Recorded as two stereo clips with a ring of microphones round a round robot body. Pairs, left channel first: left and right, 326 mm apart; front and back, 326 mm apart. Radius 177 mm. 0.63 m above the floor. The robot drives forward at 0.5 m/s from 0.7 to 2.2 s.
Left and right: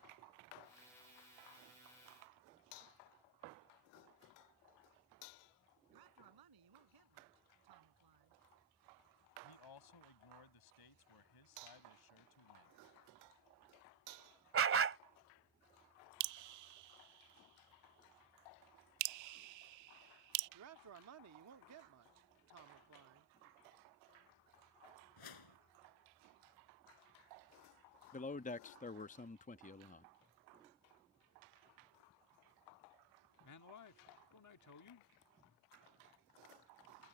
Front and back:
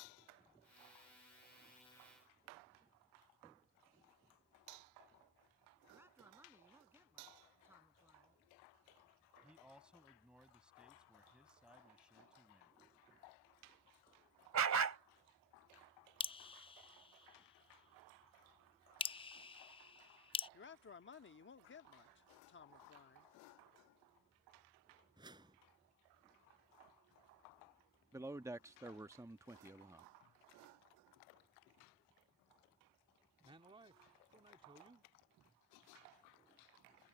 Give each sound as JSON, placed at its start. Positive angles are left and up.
{"t": 5.9, "sound": "a man speaking", "azimuth_deg": -95}
{"t": 9.4, "sound": "a man speaking", "azimuth_deg": 95}
{"t": 14.5, "sound": "a dog barking", "azimuth_deg": -140}
{"t": 16.2, "sound": "dripping", "azimuth_deg": -70}
{"t": 20.5, "sound": "a man speaking", "azimuth_deg": -50}
{"t": 25.2, "sound": "a whoosh", "azimuth_deg": 100}
{"t": 28.1, "sound": "a man speaking", "azimuth_deg": 110}
{"t": 33.4, "sound": "a man speaking", "azimuth_deg": 105}